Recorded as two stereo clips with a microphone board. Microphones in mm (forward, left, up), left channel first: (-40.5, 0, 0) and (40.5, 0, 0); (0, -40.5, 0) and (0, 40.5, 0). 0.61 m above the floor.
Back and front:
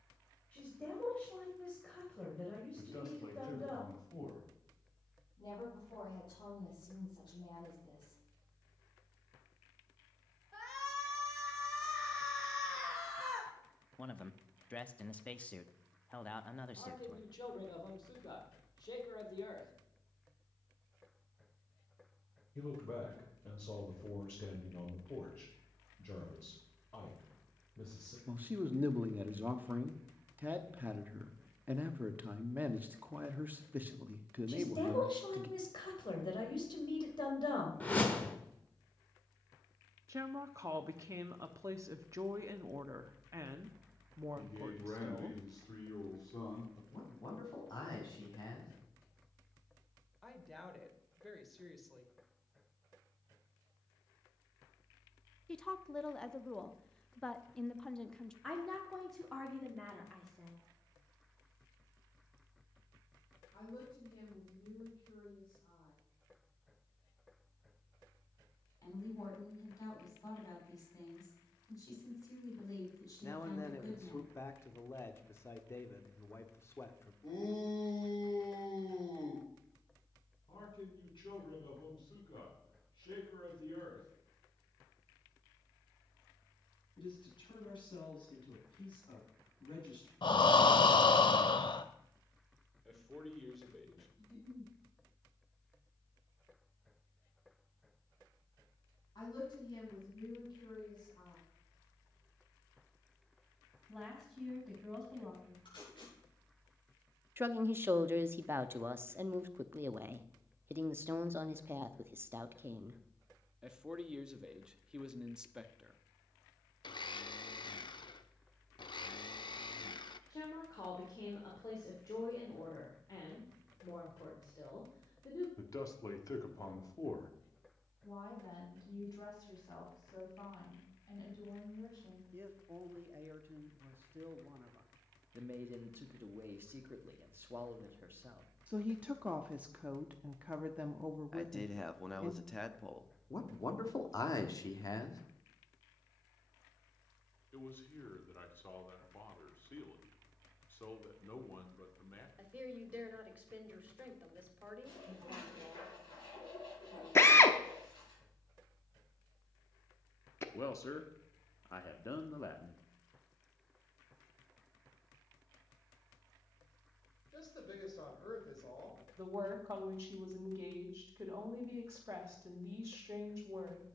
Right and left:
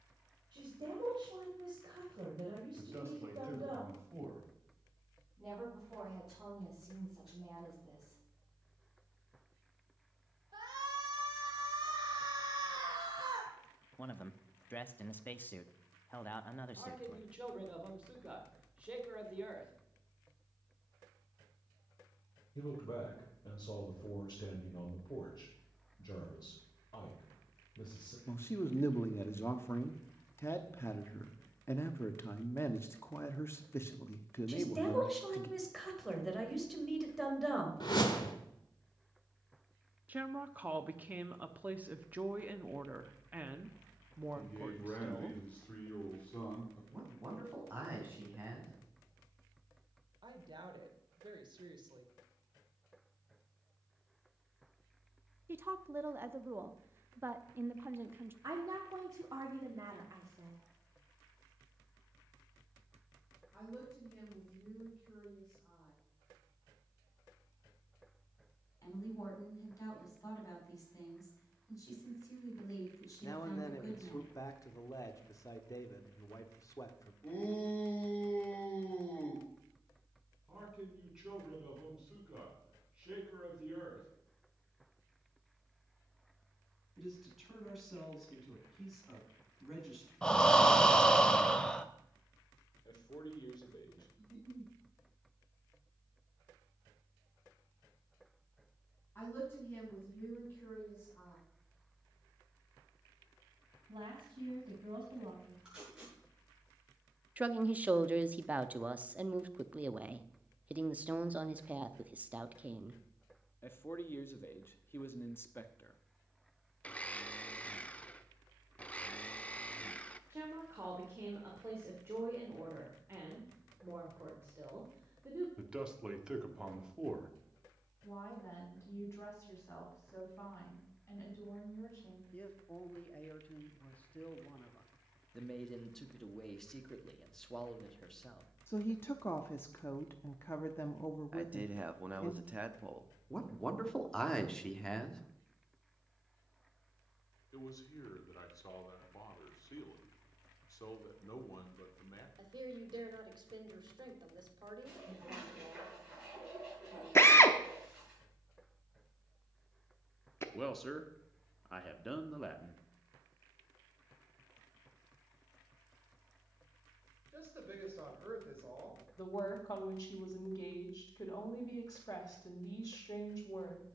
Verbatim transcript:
She's devilish like Miss Cutler that I used to meet at Belle. Never before had Tonya seen such a man as this. One of them, dressed in a spacesuit, held out another suit to him. Children of Umsuka, shaker of the earth. He looked back and saw the four standing on the porch. Jarvis, Ike, Missus While she was nibbling at his offering, Tad patted her, and after a time managed to quiet her sufficiently to enable him to... She's devilish like Miss Cutler that I used to meet at Dum-Dum. Shamrock Hall became a place of joy and order, and, more important still... Randy, his three-year-old son. What wonderful eyes she had. I doubt it, very seriously. She talked little as a rule, but in the pungent country... I'm not going to argue the matter, I said. I looked at him with really curious eyes. Emily Wharton had doubtless thought about these things, and she sincerely believed that she now had found a good man. Now and then it would swoop back to the ledge beside David and wipe the sweat from... Ooh! Hearken, you children of Umsuka, shaker of the earth. It is to turn ourselves into a piece of registry. At forty years of age. I looked at him with really curious eyes. Last year, the girls belonged. Shrugging his shoulders, he bowed to us and moved quickly away, hitting the stones on his path with his stout cane. At forty years of age, he was an inspector. Shamrock Hall became a place of joy and order, and, more important still, the new... The dust lay thick upon the floor. Why, then, do you dress yourself so fine and adorn your chamber? If only Ayrton were still one of us. The maiden took it away secretly and swallowed it herself. So he took off his coat and covered them over with I did him. have when I was a tadpole. What wonderful eyes she had. It was here that I saw that father seal it, so that no one but the man... I fear you dare not expend your strength on this party. Well, sir, I have done the Latin. Just the biggest on earth is all. The work on which he was engaged could only be expressed in these strange words.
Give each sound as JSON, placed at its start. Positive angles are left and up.
{"t": 0.5, "sound": "a woman speaking", "azimuth_deg": 105, "distance_m": 2.5}
{"t": 2.8, "sound": "a man speaking", "azimuth_deg": 150, "distance_m": 3.5}
{"t": 5.4, "sound": "a woman speaking", "azimuth_deg": 170, "distance_m": 5.5}
{"t": 10.5, "sound": "a shout", "azimuth_deg": 95, "distance_m": 2.5}
{"t": 14.0, "sound": "a man speaking", "azimuth_deg": -125, "distance_m": 0.6}
{"t": 16.8, "sound": "a man speaking", "azimuth_deg": 165, "distance_m": 2.5}
{"t": 22.6, "sound": "a man speaking", "azimuth_deg": -125, "distance_m": 2.5}
{"t": 28.3, "sound": "a man speaking", "azimuth_deg": -55, "distance_m": 1.0}
{"t": 34.5, "sound": "a woman speaking", "azimuth_deg": 180, "distance_m": 3.0}
{"t": 37.8, "sound": "a whoosh", "azimuth_deg": -110, "distance_m": 1.4}
{"t": 40.1, "sound": "a woman speaking", "azimuth_deg": 30, "distance_m": 0.7}
{"t": 44.4, "sound": "a man speaking", "azimuth_deg": -160, "distance_m": 2.0}
{"t": 46.9, "sound": "a man speaking", "azimuth_deg": 155, "distance_m": 5.0}
{"t": 50.2, "sound": "a woman speaking", "azimuth_deg": 90, "distance_m": 1.8}
{"t": 55.5, "sound": "a woman speaking", "azimuth_deg": 110, "distance_m": 0.7}
{"t": 58.4, "sound": "a woman speaking", "azimuth_deg": 95, "distance_m": 1.5}
{"t": 63.5, "sound": "a woman speaking", "azimuth_deg": 175, "distance_m": 4.0}
{"t": 68.8, "sound": "a woman speaking", "azimuth_deg": -140, "distance_m": 5.0}
{"t": 73.2, "sound": "a man speaking", "azimuth_deg": -130, "distance_m": 1.2}
{"t": 77.2, "sound": "a shout", "azimuth_deg": -160, "distance_m": 3.0}
{"t": 80.5, "sound": "a man speaking", "azimuth_deg": 170, "distance_m": 7.5}
{"t": 87.0, "sound": "a man speaking", "azimuth_deg": 180, "distance_m": 5.5}
{"t": 90.2, "sound": "breathing", "azimuth_deg": -170, "distance_m": 0.8}
{"t": 92.8, "sound": "a man speaking", "azimuth_deg": -90, "distance_m": 2.5}
{"t": 94.2, "sound": "a giggle", "azimuth_deg": 170, "distance_m": 3.5}
{"t": 99.2, "sound": "a woman speaking", "azimuth_deg": -150, "distance_m": 5.5}
{"t": 103.9, "sound": "a woman speaking", "azimuth_deg": 90, "distance_m": 5.0}
{"t": 105.7, "sound": "tape being pulled", "azimuth_deg": 170, "distance_m": 7.5}
{"t": 107.4, "sound": "a woman speaking", "azimuth_deg": 30, "distance_m": 0.6}
{"t": 113.6, "sound": "a man speaking", "azimuth_deg": -70, "distance_m": 0.8}
{"t": 116.8, "sound": "a blender", "azimuth_deg": -165, "distance_m": 0.5}
{"t": 120.3, "sound": "a woman speaking", "azimuth_deg": 145, "distance_m": 1.9}
{"t": 125.6, "sound": "a man speaking", "azimuth_deg": 165, "distance_m": 1.5}
{"t": 128.0, "sound": "a woman speaking", "azimuth_deg": -145, "distance_m": 5.5}
{"t": 132.3, "sound": "a man speaking", "azimuth_deg": -35, "distance_m": 1.2}
{"t": 135.3, "sound": "a man speaking", "azimuth_deg": -15, "distance_m": 1.1}
{"t": 138.7, "sound": "a woman speaking", "azimuth_deg": -60, "distance_m": 0.6}
{"t": 141.3, "sound": "a man speaking", "azimuth_deg": 105, "distance_m": 0.7}
{"t": 143.3, "sound": "a man speaking", "azimuth_deg": -170, "distance_m": 1.1}
{"t": 147.5, "sound": "a man speaking", "azimuth_deg": -120, "distance_m": 1.4}
{"t": 152.4, "sound": "a woman speaking", "azimuth_deg": 70, "distance_m": 2.0}
{"t": 154.8, "sound": "dishes clattering", "azimuth_deg": 170, "distance_m": 7.5}
{"t": 157.2, "sound": "a drill", "azimuth_deg": -135, "distance_m": 0.8}
{"t": 160.5, "sound": "a man speaking", "azimuth_deg": -175, "distance_m": 0.8}
{"t": 167.3, "sound": "a woman speaking", "azimuth_deg": 150, "distance_m": 3.0}
{"t": 169.2, "sound": "a woman speaking", "azimuth_deg": -50, "distance_m": 2.5}